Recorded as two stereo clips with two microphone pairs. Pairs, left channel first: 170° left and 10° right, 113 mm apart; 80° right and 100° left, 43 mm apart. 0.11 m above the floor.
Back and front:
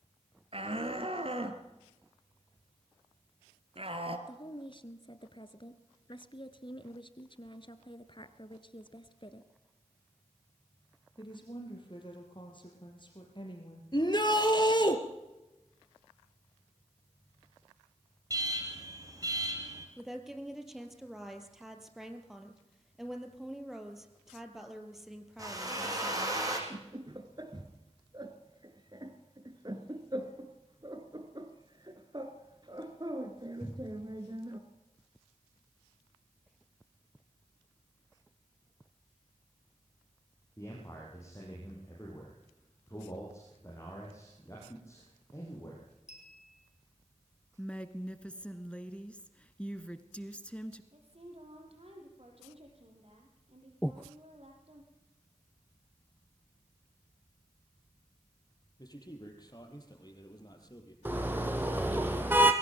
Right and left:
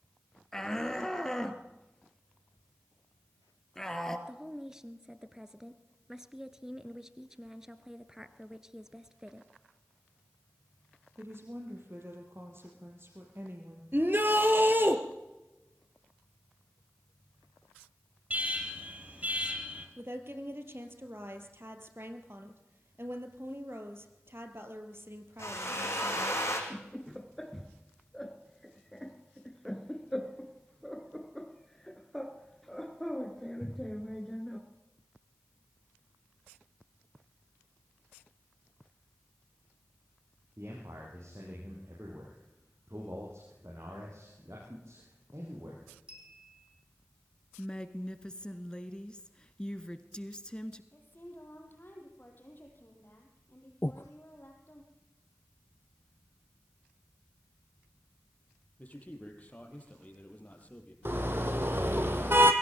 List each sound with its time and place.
0.5 s a shout: straight ahead, 1.9 m
4.3 s a woman speaking: 170° left, 1.5 m
11.2 s a woman speaking: 125° left, 4 m
13.9 s a shout: 130° left, 2.5 m
18.3 s an alarm: 45° left, 3.5 m
20.0 s a woman speaking: 80° left, 2.5 m
25.4 s a drill: 70° right, 4.5 m
26.7 s laughter: 5° left, 1.4 m
33.6 s a cupboard door: 115° right, 6 m
40.6 s a man speaking: 105° left, 5.5 m
46.1 s a clink: 165° left, 3.5 m
47.6 s a woman speaking: 125° right, 1.4 m
50.9 s a woman speaking: 40° right, 5 m
53.8 s breathing: 110° right, 0.5 m
58.8 s a man speaking: 135° right, 4 m
61.0 s a car horn: 65° left, 2 m